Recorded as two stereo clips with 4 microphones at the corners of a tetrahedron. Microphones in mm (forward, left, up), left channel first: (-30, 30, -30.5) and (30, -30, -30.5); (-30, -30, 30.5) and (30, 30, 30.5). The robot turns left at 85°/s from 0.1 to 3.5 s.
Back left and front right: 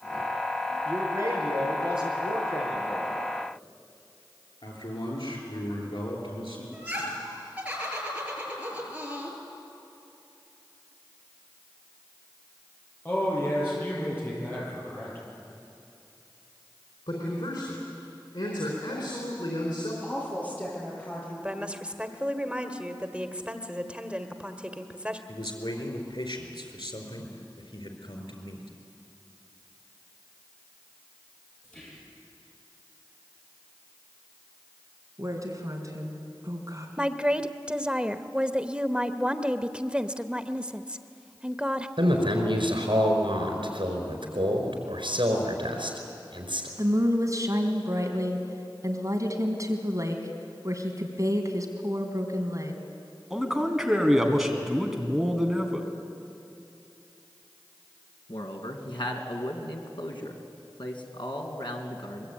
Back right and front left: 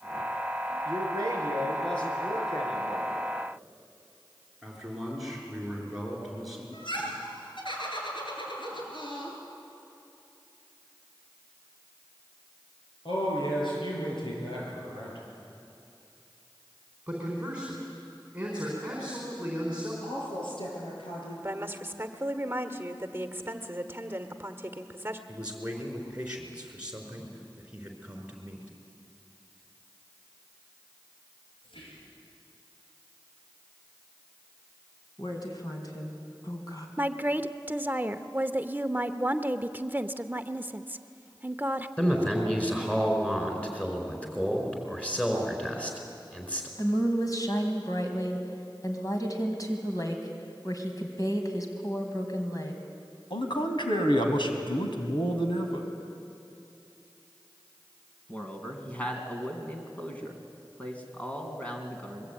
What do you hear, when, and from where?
0.8 s a man speaking: 35° left, 6.5 m; by 3.3 s 170° right, 6.5 m
4.6 s a man speaking: 135° left, 7.5 m
6.7 s laughter: 120° right, 6.5 m
13.1 s a man speaking: 160° right, 9 m
17.1 s a man speaking: 120° left, 4 m
20.0 s a woman speaking: 155° right, 8.5 m
21.4 s a woman speaking: 15° left, 1.5 m
25.3 s a man speaking: 120° left, 4.5 m
31.6 s whispering: 145° right, 7.5 m
35.2 s a woman speaking: 95° right, 4 m
37.0 s a woman speaking: 15° left, 0.8 m
42.0 s a man speaking: 60° right, 4.5 m
46.8 s a woman speaking: 95° right, 3 m
53.3 s a man speaking: 130° right, 2.5 m
58.3 s a man speaking: 150° left, 3.5 m